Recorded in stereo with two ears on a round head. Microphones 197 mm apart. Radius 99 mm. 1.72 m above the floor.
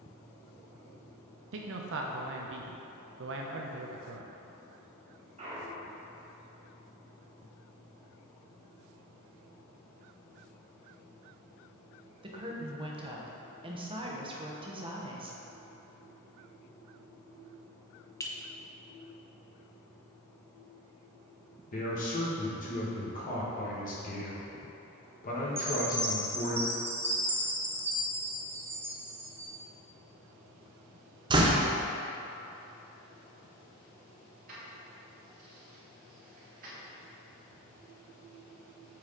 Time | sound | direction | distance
1.5 | a man speaking | 60° right (ahead or behind) | 0.6 m
5.4 | a clunk | 35° right (ahead or behind) | 1.6 m
12.2 | a woman speaking | 25° right (ahead or behind) | 1.0 m
18.2 | a clink | 15° left (ahead or behind) | 0.7 m
21.7 | a man speaking | 40° left (ahead or behind) | 1.7 m
25.6 | a chime | 10° right (ahead or behind) | 0.9 m
31.3 | a door slam | 20° right (ahead or behind) | 0.7 m
34.5 | keys jangling | 40° right (ahead or behind) | 2 m